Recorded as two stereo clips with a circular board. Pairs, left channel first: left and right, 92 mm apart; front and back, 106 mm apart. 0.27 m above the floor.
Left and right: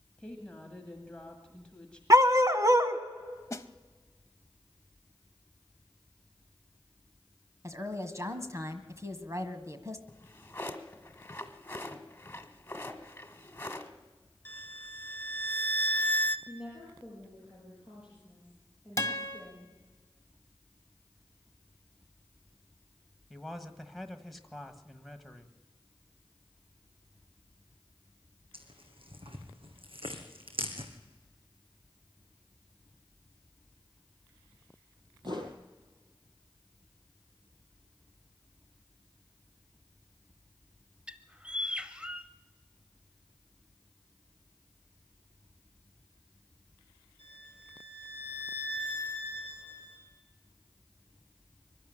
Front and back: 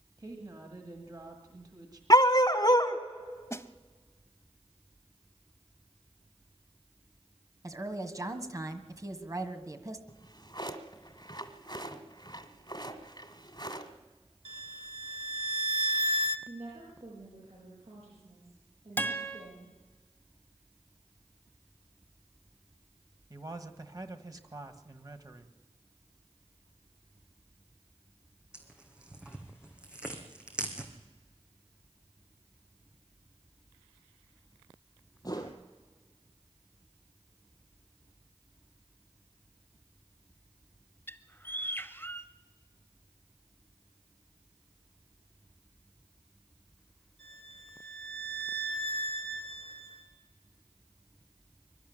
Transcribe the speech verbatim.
Kate nodded and dropped into a chair. As early as John's time, if he was the writer of the epistle. He never fully recovered consciousness, and next day he was at the head of his class in rhetoric.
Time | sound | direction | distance
0.2 | a woman speaking | 165° left | 1.8 m
2.1 | a dog barking | 40° right | 1.0 m
3.5 | a snare drum | 50° left | 0.7 m
7.6 | a woman speaking | 135° right | 1.5 m
10.1 | a drawer | 30° left | 1.3 m
14.4 | a violin | 160° left | 0.8 m
16.5 | a woman speaking | 170° right | 7 m
19.0 | a guitar | 60° left | 1.4 m
23.3 | a man speaking | straight behind | 1.4 m
28.5 | tearing paper | 100° right | 2.5 m
35.2 | a whoosh | 55° right | 2.5 m
41.1 | a bird | 30° right | 0.8 m
47.2 | a violin | 85° right | 10 m